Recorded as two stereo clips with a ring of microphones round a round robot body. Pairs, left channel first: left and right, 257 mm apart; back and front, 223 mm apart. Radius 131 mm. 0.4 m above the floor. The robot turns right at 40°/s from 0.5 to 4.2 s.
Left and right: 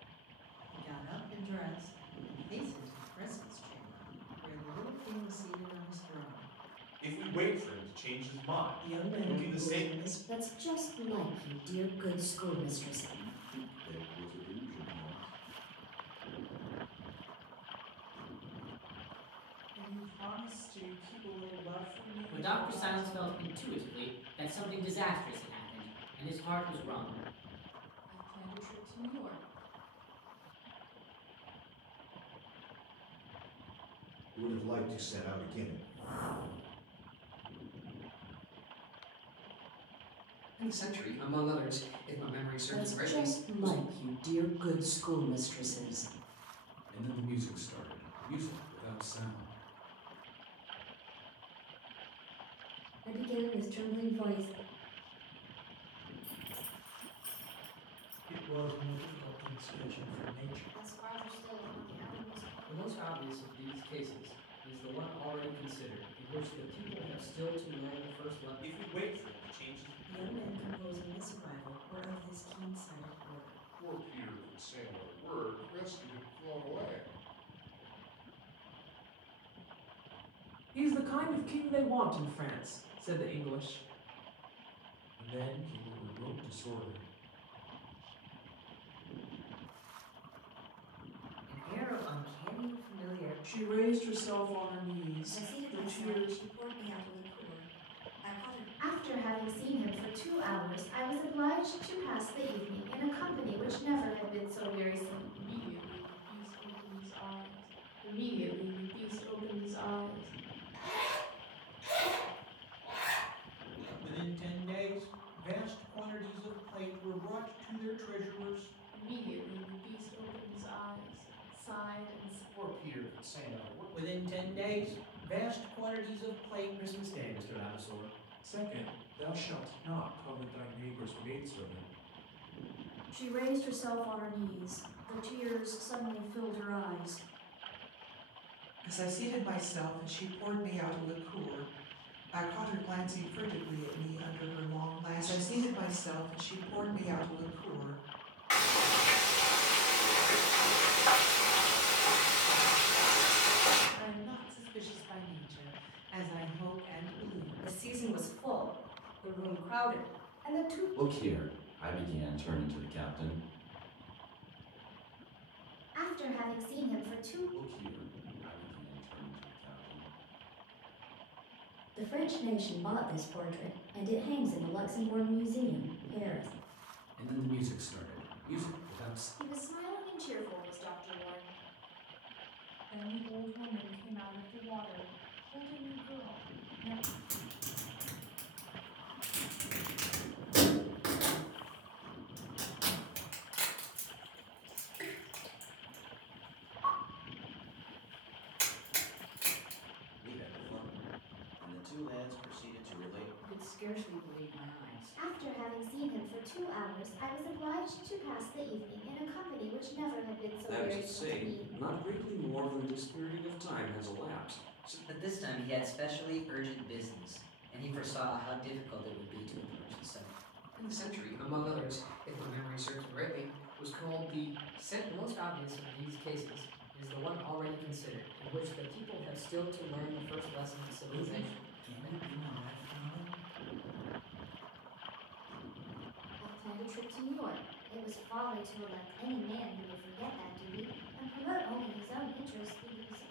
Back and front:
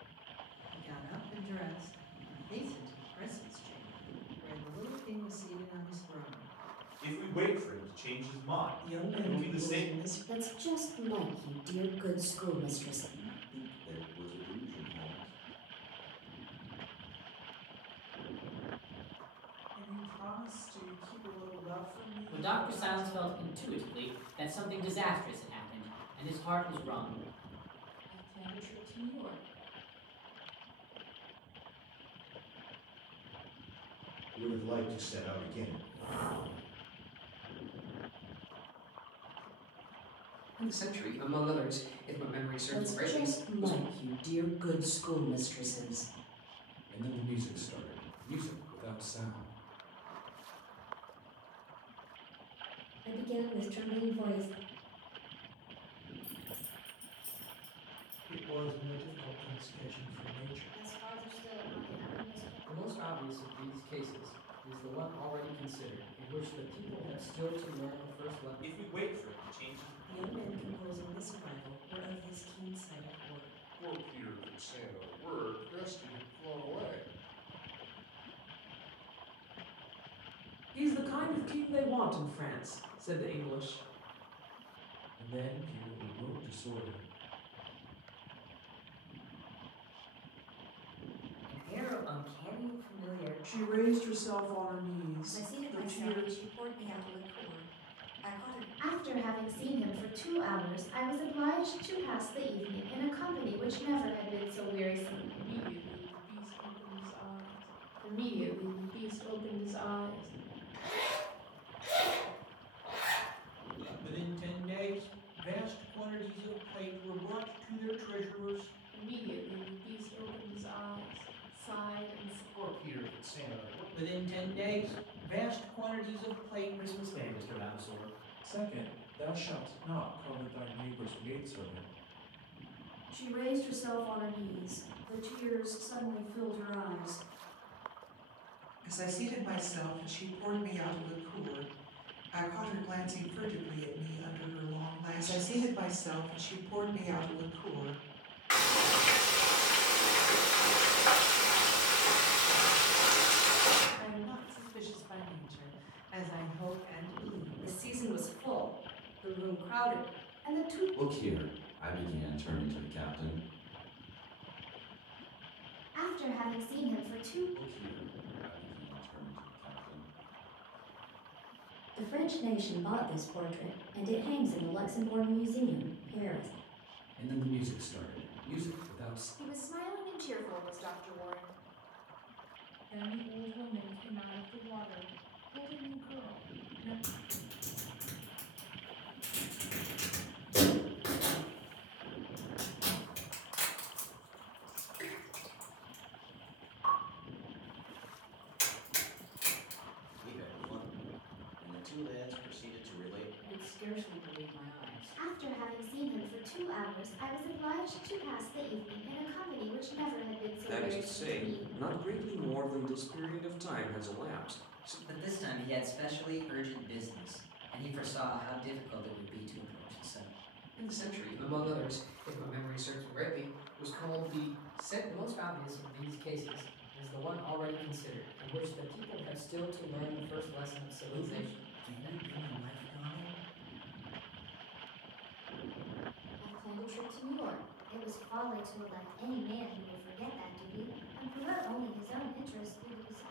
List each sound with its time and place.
0.7 s a woman speaking: straight behind, 1.1 m; by 6.5 s 40° right, 1.1 m
7.0 s a man speaking: 130° right, 1.2 m
8.8 s a woman speaking: 5° right, 2.0 m
10.3 s a woman speaking: 25° left, 1.0 m
13.2 s a man speaking: 165° left, 1.5 m
19.8 s a woman speaking: 55° right, 1.0 m
22.3 s a man speaking: 140° left, 1.3 m
28.1 s a woman speaking: 20° right, 1.5 m
34.4 s a man speaking: 85° right, 0.8 m
35.8 s a whoosh: 45° left, 0.7 m
40.6 s a man speaking: 145° left, 1.6 m
42.7 s a woman speaking: 150° right, 0.8 m
46.9 s a man speaking: 120° left, 1.0 m
53.0 s a woman speaking: 25° right, 1.7 m
56.2 s keys jangling: 145° left, 0.9 m
58.3 s a man speaking: 105° right, 1.3 m
60.7 s a woman speaking: 125° right, 1.3 m
62.7 s a man speaking: 25° left, 1.2 m
68.6 s a man speaking: 125° left, 1.4 m
70.1 s a woman speaking: 30° left, 1.3 m
73.8 s a man speaking: 110° left, 1.1 m
80.7 s a woman speaking: 170° right, 1.5 m
85.2 s a man speaking: 70° right, 0.9 m
91.5 s a man speaking: 165° right, 1.0 m
93.4 s a woman speaking: 155° left, 1.2 m
95.2 s a woman speaking: 130° left, 1.0 m
98.8 s a woman speaking: 60° right, 1.7 m
105.3 s a woman speaking: 155° left, 1.0 m
108.0 s a woman speaking: 115° left, 0.8 m
110.7 s a zipper: 140° left, 1.1 m
114.0 s a man speaking: straight ahead, 1.8 m
118.9 s a woman speaking: 50° right, 1.4 m
122.5 s a man speaking: 160° right, 1.9 m
123.9 s a man speaking: 165° right, 1.8 m
126.8 s a man speaking: 135° right, 1.1 m
128.4 s a woman speaking: 65° right, 1.3 m
133.1 s a woman speaking: straight behind, 1.3 m
138.8 s a woman speaking: 30° right, 1.9 m
145.2 s a woman speaking: 30° left, 0.9 m
148.5 s frying: 140° left, 0.8 m
154.0 s a woman speaking: 140° right, 0.8 m
157.6 s a woman speaking: straight ahead, 2.0 m
160.9 s a man speaking: 175° right, 1.3 m
165.9 s a woman speaking: 40° right, 2.0 m
167.5 s a man speaking: 30° right, 1.6 m
172.0 s a woman speaking: 155° left, 1.1 m
177.2 s a man speaking: 95° right, 1.0 m
179.4 s a woman speaking: 105° left, 0.9 m
182.9 s a woman speaking: straight ahead, 2.0 m
187.0 s tearing paper: 120° right, 1.2 m
193.3 s a crack: 170° right, 1.3 m
200.2 s a man speaking: 95° left, 1.0 m
203.4 s a man speaking: 75° right, 1.0 m
205.2 s a woman speaking: 25° left, 1.4 m
210.7 s a man speaking: 95° left, 0.8 m
215.1 s a man speaking: 5° right, 1.3 m
220.8 s a man speaking: 5° right, 1.3 m
225.1 s a man speaking: 160° right, 0.8 m
231.1 s a man speaking: 40° right, 1.9 m
236.4 s a woman speaking: 165° right, 1.6 m
237.9 s a woman speaking: 20° right, 1.3 m